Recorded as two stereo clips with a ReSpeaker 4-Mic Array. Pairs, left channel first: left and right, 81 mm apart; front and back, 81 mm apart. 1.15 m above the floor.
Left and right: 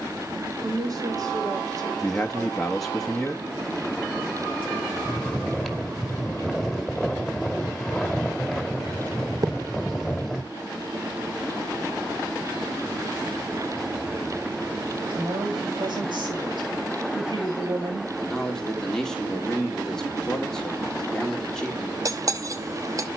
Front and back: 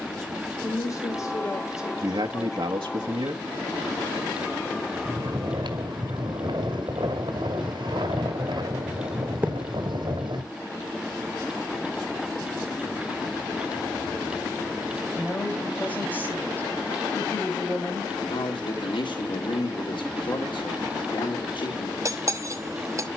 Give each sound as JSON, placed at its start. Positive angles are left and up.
{"t": 0.6, "sound": "a woman speaking", "azimuth_deg": -50, "distance_m": 5.0}
{"t": 2.0, "sound": "a man speaking", "azimuth_deg": 175, "distance_m": 1.0}
{"t": 5.0, "sound": "snoring", "azimuth_deg": 180, "distance_m": 2.0}
{"t": 9.4, "sound": "a thud", "azimuth_deg": -115, "distance_m": 1.4}
{"t": 15.2, "sound": "a woman speaking", "azimuth_deg": -70, "distance_m": 6.5}
{"t": 18.2, "sound": "a man speaking", "azimuth_deg": 10, "distance_m": 3.0}
{"t": 22.1, "sound": "cutlery clinking", "azimuth_deg": -135, "distance_m": 1.0}